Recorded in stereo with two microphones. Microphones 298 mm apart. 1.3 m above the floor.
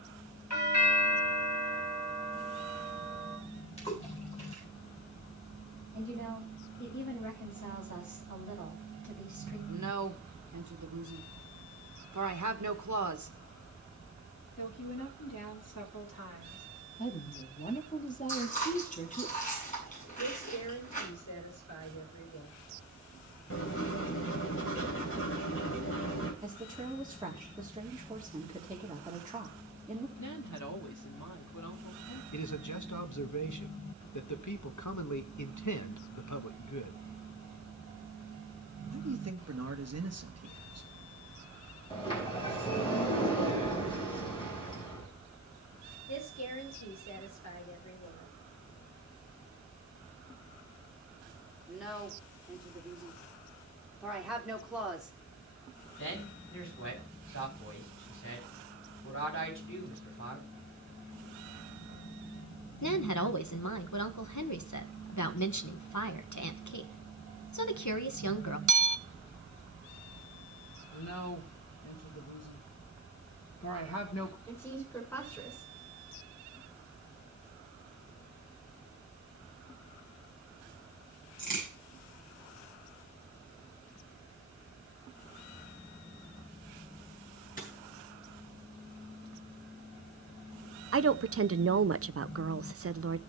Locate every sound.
0.5 s a doorbell: 70° left (ahead or behind), 3.5 m
3.8 s a splash: 20° left (ahead or behind), 9 m
5.9 s a woman speaking: 40° left (ahead or behind), 8.5 m
9.7 s a woman speaking: 70° right (ahead or behind), 1.9 m
14.6 s a woman speaking: 55° left (ahead or behind), 4 m
17.0 s a woman speaking: 25° left (ahead or behind), 2.5 m
18.3 s chewing: 25° left (ahead or behind), 9 m
20.2 s a woman speaking: 65° left (ahead or behind), 4.5 m
23.5 s writing: 45° left (ahead or behind), 4.5 m
26.4 s a woman speaking: 10° right (ahead or behind), 3 m
30.2 s a woman speaking: 75° left (ahead or behind), 2.5 m
32.3 s a man speaking: 80° left, 1.6 m
38.9 s a man speaking: 55° right (ahead or behind), 1.5 m
41.9 s a sliding door: 15° left (ahead or behind), 5.5 m
46.1 s a woman speaking: 60° left (ahead or behind), 4 m
51.7 s a woman speaking: centre (ahead or behind), 4 m
56.0 s a man speaking: 45° left (ahead or behind), 8 m
62.8 s a woman speaking: 70° left (ahead or behind), 1.6 m
68.7 s a bell: 80° right, 0.6 m
70.9 s a woman speaking: 60° left (ahead or behind), 1.7 m
74.5 s a woman speaking: 10° left (ahead or behind), 6.5 m
81.4 s a crack: 30° left (ahead or behind), 8.5 m
87.6 s a dropped coin: 25° left (ahead or behind), 8 m
90.9 s a woman speaking: 50° right (ahead or behind), 0.6 m